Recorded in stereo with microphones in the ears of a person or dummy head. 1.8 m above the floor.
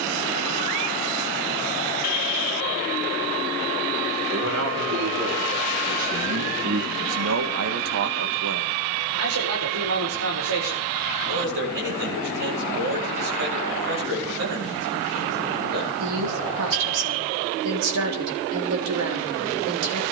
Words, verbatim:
There's no idle talk or play. I should like a few moments' conversation. Well, is there anything which tends more to discredit and frustrate the better means? No? The youth crossed himself, then started and looked around him, then turned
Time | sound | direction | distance
4.3 | a man speaking | 85° right | 5 m
6.9 | a man speaking | 70° right (ahead or behind) | 2 m
9.1 | a man speaking | 75° right (ahead or behind) | 6 m
11.2 | a man speaking | 70° right (ahead or behind) | 9 m
16.0 | a woman speaking | 85° right | 4 m